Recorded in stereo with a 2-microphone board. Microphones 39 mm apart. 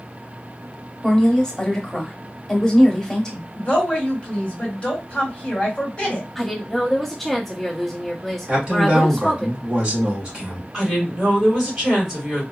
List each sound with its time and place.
1.0 s a woman speaking: 20° left (ahead or behind), 0.9 m
3.6 s a woman speaking: 25° left (ahead or behind), 1.9 m
6.3 s a woman speaking: 5° left (ahead or behind), 1.5 m
8.5 s a man speaking: 30° right (ahead or behind), 2 m
10.7 s a woman speaking: 15° right (ahead or behind), 3 m